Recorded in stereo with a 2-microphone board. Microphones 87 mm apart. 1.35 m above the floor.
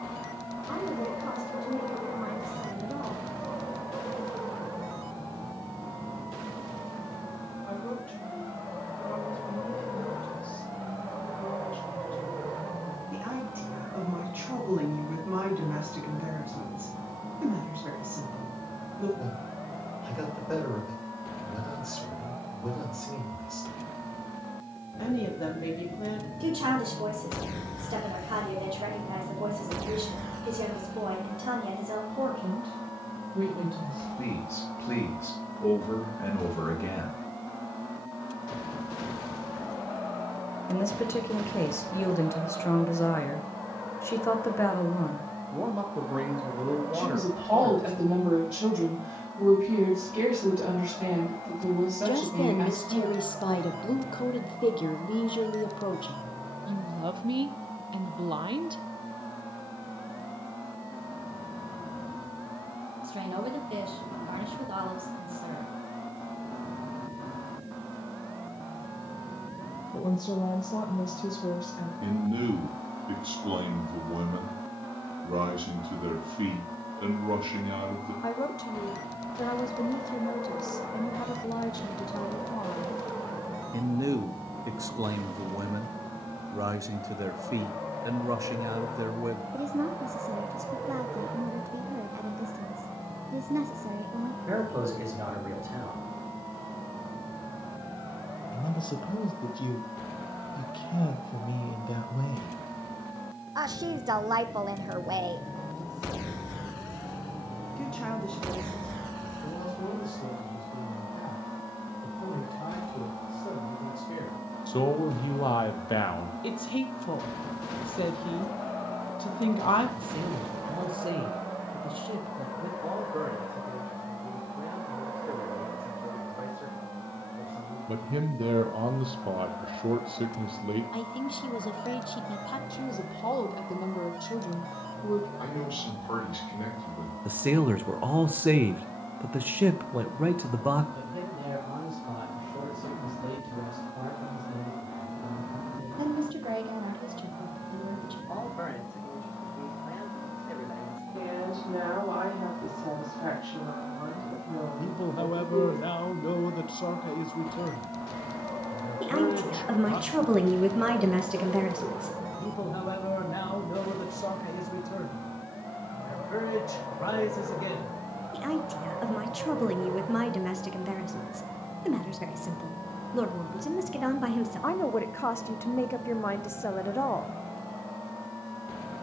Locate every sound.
0.7 s a woman speaking: 10° right (ahead or behind), 3.5 m
7.7 s a woman speaking: 15° left (ahead or behind), 5 m
13.1 s a woman speaking: 25° right (ahead or behind), 4 m
19.2 s a man speaking: 5° left (ahead or behind), 4.5 m
25.0 s a woman speaking: 50° left (ahead or behind), 3 m
26.4 s a woman speaking: 85° right, 3.5 m
32.1 s a man speaking: 65° right (ahead or behind), 1.9 m
34.2 s a man speaking: 35° left (ahead or behind), 2.5 m
40.7 s a woman speaking: 30° left (ahead or behind), 1.2 m
45.5 s a man speaking: 15° right (ahead or behind), 1.7 m
46.9 s a woman speaking: 15° right (ahead or behind), 5 m
52.0 s a woman speaking: 65° left (ahead or behind), 1.0 m
56.7 s a woman speaking: 60° right (ahead or behind), 0.5 m
63.0 s a woman speaking: 85° right, 1.7 m
69.9 s a woman speaking: 45° left (ahead or behind), 1.0 m
72.0 s a man speaking: 70° right (ahead or behind), 1.9 m
78.2 s a woman speaking: 45° left (ahead or behind), 1.1 m
83.7 s a man speaking: 35° right (ahead or behind), 0.7 m
89.5 s a woman speaking: 35° right (ahead or behind), 0.5 m
94.5 s a man speaking: 35° right (ahead or behind), 3 m
98.5 s a man speaking: 60° left (ahead or behind), 1.1 m
103.5 s a woman speaking: 45° right (ahead or behind), 0.5 m
107.8 s a woman speaking: 10° left (ahead or behind), 1.1 m
109.4 s a man speaking: 75° left (ahead or behind), 3 m
114.7 s a man speaking: 55° left (ahead or behind), 0.9 m
116.4 s a woman speaking: 75° left (ahead or behind), 1.0 m
120.0 s a man speaking: 70° right (ahead or behind), 1.2 m
122.8 s a man speaking: 25° right (ahead or behind), 2.0 m
127.9 s a man speaking: 80° right, 1.0 m
130.9 s a man speaking: 70° left (ahead or behind), 0.5 m
132.7 s a woman speaking: 55° left (ahead or behind), 1.0 m
135.4 s a man speaking: 65° left (ahead or behind), 3.5 m
137.2 s a man speaking: 20° right (ahead or behind), 0.8 m
140.9 s a man speaking: 70° right (ahead or behind), 4 m
146.0 s a woman speaking: 65° right (ahead or behind), 1.4 m
148.3 s a man speaking: 25° left (ahead or behind), 2.5 m
151.1 s a woman speaking: 55° right (ahead or behind), 5.5 m
154.8 s a man speaking: 65° left (ahead or behind), 0.6 m
159.0 s a woman speaking: 10° right (ahead or behind), 1.9 m
162.4 s a man speaking: 40° left (ahead or behind), 1.7 m
168.3 s a woman speaking: centre (ahead or behind), 0.8 m
174.6 s a woman speaking: 30° left (ahead or behind), 0.6 m